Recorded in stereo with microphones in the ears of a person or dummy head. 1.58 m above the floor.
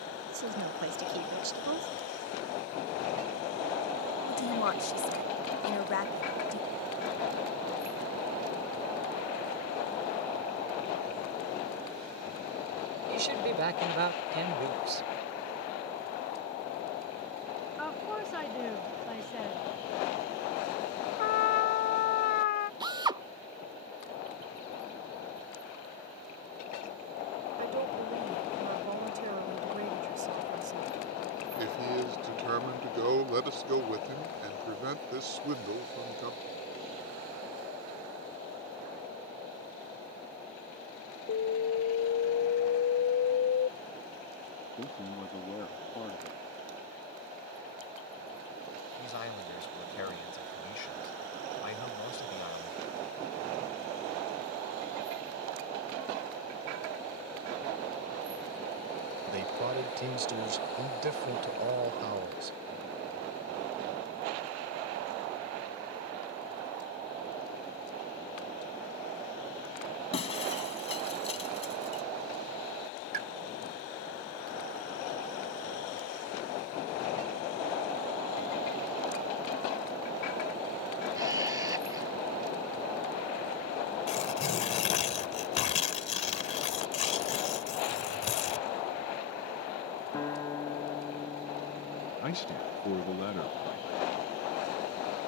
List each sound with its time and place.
0.3 s a woman speaking: 85° right
4.2 s a woman speaking: 75° left (ahead or behind)
13.1 s a man speaking: 65° right (ahead or behind)
17.8 s a woman speaking: 5° left (ahead or behind)
21.2 s a trumpet: 50° left (ahead or behind)
22.8 s a drill: 20° right (ahead or behind)
27.6 s a woman speaking: 40° right (ahead or behind)
31.6 s a man speaking: 65° right (ahead or behind)
41.3 s an alarm: 60° left (ahead or behind)
44.8 s a man speaking: 25° left (ahead or behind)
49.0 s a man speaking: 80° left
59.3 s a man speaking: 65° right (ahead or behind)
70.1 s breaking glass: 40° left (ahead or behind)
73.1 s a pop: 45° right (ahead or behind)
81.2 s a camera shutter: 15° right (ahead or behind)
84.1 s tearing paper: 45° left (ahead or behind)
90.1 s a guitar: 20° left (ahead or behind)
92.2 s a man speaking: 65° left (ahead or behind)